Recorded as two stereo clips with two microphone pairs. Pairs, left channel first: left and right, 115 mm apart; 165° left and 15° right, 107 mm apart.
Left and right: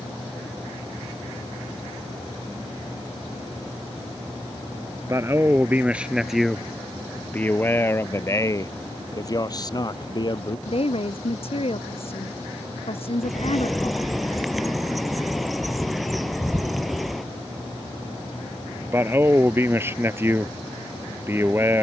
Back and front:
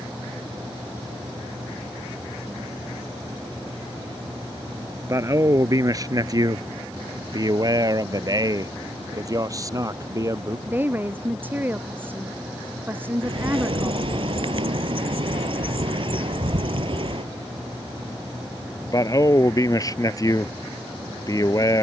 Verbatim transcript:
But oh, Beamish nephew, beware of the day. Is your snark be a boot? They raised material questions, questions of fabric. But oh, Beamish nephew, beware.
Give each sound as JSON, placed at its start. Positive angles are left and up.
{"t": 5.1, "sound": "a man speaking", "azimuth_deg": -55}
{"t": 10.7, "sound": "a woman speaking", "azimuth_deg": 55}
{"t": 13.2, "sound": "a bird", "azimuth_deg": -5}
{"t": 18.8, "sound": "a man speaking", "azimuth_deg": -155}